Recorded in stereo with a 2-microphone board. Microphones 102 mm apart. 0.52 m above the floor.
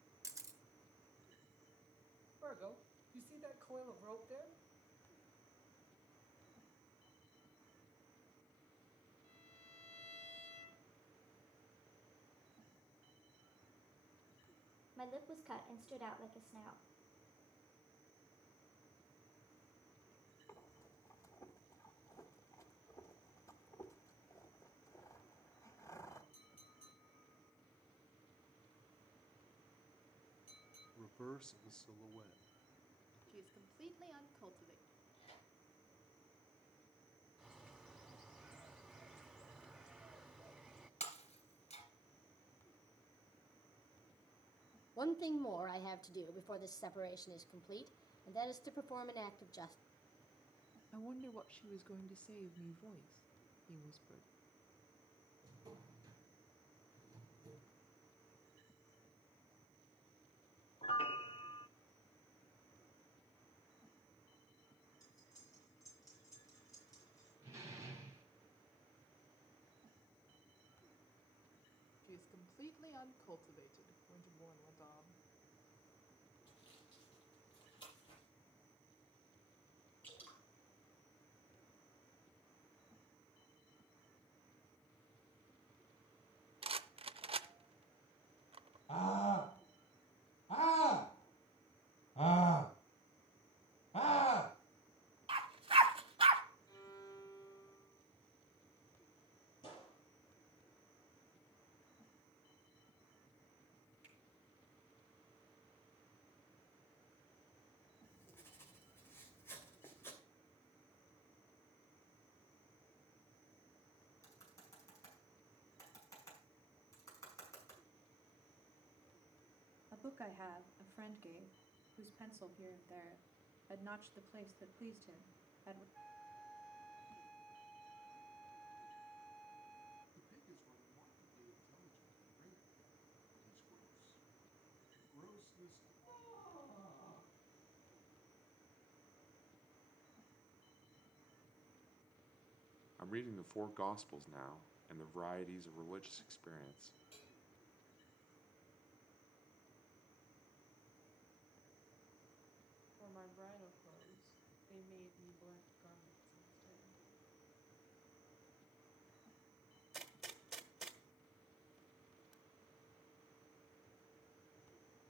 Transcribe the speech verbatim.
Margot, you see that coil of rope there? My lip was cut and stood out like a snout. Reverse the silhouette. She is completely uncultivated. One thing more I have to do before this separation is complete, and that is to perform an act of justice. I wonder what she was going to say of me voice, he whispered. She is completely uncultivated, Winterbourne went on. Ah! Ah! Ah! Ah! A book I have, a friend gave, whose pencil here and there had notched the place that pleased him, had... The pig is remarkably intelligent and rare, but he's gross. Grossness... I'm reading the four Gospels now, and the varieties of religious experience. For my bridal clothes, they made me black garments instead.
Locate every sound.
0.2 s a camera shutter: 30° right (ahead or behind), 1.4 m
2.4 s a man speaking: 15° right (ahead or behind), 2.5 m
9.2 s a violin: 35° left (ahead or behind), 7.5 m
15.0 s a woman speaking: 5° right (ahead or behind), 1.4 m
20.5 s breathing: 30° left (ahead or behind), 1.1 m
26.3 s a clink: 55° left (ahead or behind), 9 m
30.9 s a man speaking: 5° left (ahead or behind), 0.7 m
33.3 s a woman speaking: 5° right (ahead or behind), 1.2 m
34.9 s tearing paper: 60° left (ahead or behind), 5 m
37.4 s a bird: 5° right (ahead or behind), 1.6 m
41.0 s breaking glass: 80° left, 2.5 m
45.0 s a woman speaking: 35° left (ahead or behind), 0.9 m
50.9 s a woman speaking: 10° left (ahead or behind), 0.7 m
55.4 s a drawer: 35° right (ahead or behind), 4 m
60.8 s a piano: 60° left (ahead or behind), 0.6 m
65.0 s cutlery clinking: 30° left (ahead or behind), 7 m
67.4 s a door slam: 25° right (ahead or behind), 3.5 m
72.0 s a woman speaking: 30° left (ahead or behind), 1.3 m
76.5 s sawing: 45° left (ahead or behind), 7 m
80.0 s dripping: 15° left (ahead or behind), 4.5 m
86.6 s a rattle: 60° right (ahead or behind), 0.6 m
88.9 s a scream: 75° left (ahead or behind), 2.5 m
95.3 s a dog barking: 55° right (ahead or behind), 1.3 m
96.7 s a violin: 35° left (ahead or behind), 1.3 m
99.6 s a gunshot: 45° left (ahead or behind), 6.5 m
104.0 s a finger snap: 15° right (ahead or behind), 5 m
108.0 s writing: 20° left (ahead or behind), 3 m
114.2 s typing on a keyboard: 30° left (ahead or behind), 5.5 m
119.9 s a woman speaking: 20° right (ahead or behind), 1.2 m
125.9 s a flute: 5° right (ahead or behind), 1.6 m
130.2 s a man speaking: 15° left (ahead or behind), 4 m
136.0 s a squeak: 80° left, 2 m
143.0 s a man speaking: 10° left (ahead or behind), 0.7 m
147.1 s a bell: 55° left (ahead or behind), 6.5 m
153.0 s a woman speaking: 5° left (ahead or behind), 3 m
159.9 s a gunshot: 5° right (ahead or behind), 1.4 m